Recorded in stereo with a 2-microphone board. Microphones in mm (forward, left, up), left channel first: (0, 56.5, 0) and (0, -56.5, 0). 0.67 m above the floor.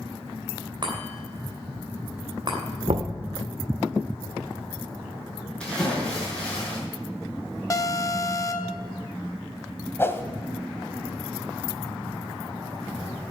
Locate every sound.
0.8 s a chime: 45° right (ahead or behind), 3 m
2.9 s knocking: 80° right, 1.1 m
5.6 s a splash: 10° left (ahead or behind), 6.5 m
7.7 s an alarm: 30° left (ahead or behind), 0.8 m
10.0 s a whoosh: 25° left (ahead or behind), 1.3 m